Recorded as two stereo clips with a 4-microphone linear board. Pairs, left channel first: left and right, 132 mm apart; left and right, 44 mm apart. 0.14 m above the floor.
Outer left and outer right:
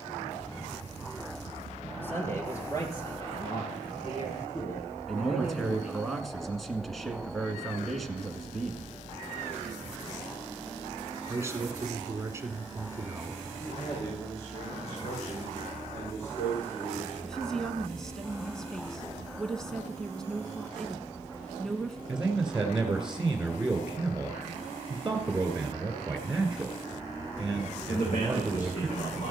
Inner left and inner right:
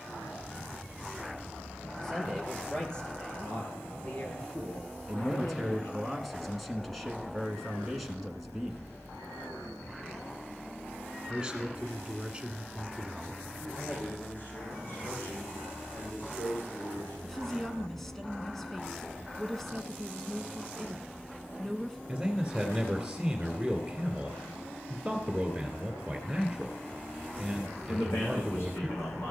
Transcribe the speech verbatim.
Sunday was bright Sunday, not clear and cool. A momentary paroxysm seemed to shake the very foundations of his being. Bruce looked in the direction he pointed out. Physiognomy studying his face would have said that there was no fourth in it. No ref As Amos had never seen a real camel, he thought the robe animal quite natural. And in the band was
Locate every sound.
2.0 s a man speaking: 15° left (ahead or behind), 3 m; by 6.0 s 60° left (ahead or behind), 3.5 m
5.1 s a man speaking: centre (ahead or behind), 1.5 m
11.3 s a man speaking: 20° right (ahead or behind), 1.3 m
13.6 s a man speaking: 55° left (ahead or behind), 7 m
17.2 s a woman speaking: 5° left (ahead or behind), 1.1 m
22.1 s a man speaking: 5° right (ahead or behind), 1.8 m
27.9 s a man speaking: 80° left, 6 m